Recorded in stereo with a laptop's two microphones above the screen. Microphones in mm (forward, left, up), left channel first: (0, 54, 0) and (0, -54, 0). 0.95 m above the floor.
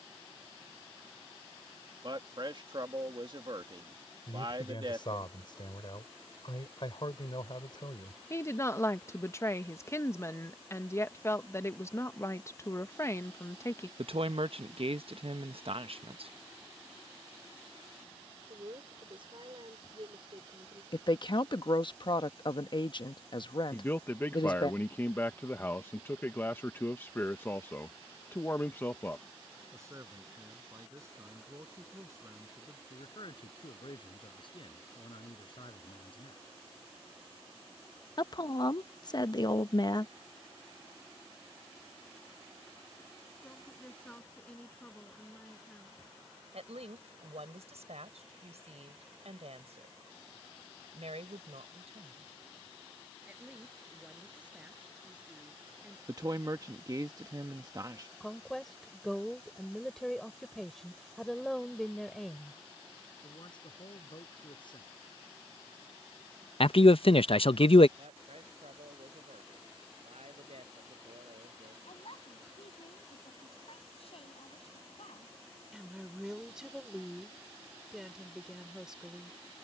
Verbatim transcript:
But fresh trouble was averted by the death. Sob and stammered out, I, I hardly know how to tell you. He did not like to betray his kinsman, and yet felt that it was not right to refrain from taking. The toy merchant gazed at him in astonishment. If they count the gross product of an agent as rent... He built a big fire when he came back to the house and took a glass or two of spirits also, to warm himself up. The servant had by this time brought his wasteland to the, the referred to two abrasions of the skin, one on either side of the man's neck. A poem, said the old man. Don't put yourself to any trouble on my account. At length, one was dispatched, received, and answered. Mary would not return. At least one was dispatched, received, and... The toy merchant gazed at him in astonishment. Conquest, gold, and military occupation had alone been their aim. It wants the whole vote to accept. After you have finished, I shall give you a... But fresh trouble was averted by the death of the poor old Dorothy. And lucky he did with the precise shade I wish to have. Am I really to believe? Danton began huskily.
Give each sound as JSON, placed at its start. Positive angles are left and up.
{"t": 2.0, "sound": "a man speaking", "side_deg": -45}
{"t": 4.3, "sound": "a man speaking", "side_deg": 50}
{"t": 8.3, "sound": "a woman speaking", "side_deg": 25}
{"t": 14.0, "sound": "a woman speaking", "side_deg": -60}
{"t": 18.5, "sound": "a woman speaking", "side_deg": -55}
{"t": 20.9, "sound": "a woman speaking", "side_deg": 45}
{"t": 23.7, "sound": "a man speaking", "side_deg": 20}
{"t": 29.7, "sound": "a man speaking", "side_deg": -30}
{"t": 32.9, "sound": "a man speaking", "side_deg": 50}
{"t": 38.2, "sound": "a woman speaking", "side_deg": 40}
{"t": 43.4, "sound": "a woman speaking", "side_deg": 10}
{"t": 46.5, "sound": "a woman speaking", "side_deg": -75}
{"t": 53.3, "sound": "a woman speaking", "side_deg": -10}
{"t": 56.1, "sound": "a woman speaking", "side_deg": -35}
{"t": 58.2, "sound": "a woman speaking", "side_deg": 0}
{"t": 63.2, "sound": "a man speaking", "side_deg": 45}
{"t": 66.6, "sound": "a man speaking", "side_deg": 60}
{"t": 68.0, "sound": "a man speaking", "side_deg": -80}
{"t": 71.9, "sound": "a woman speaking", "side_deg": 65}
{"t": 75.7, "sound": "a woman speaking", "side_deg": -5}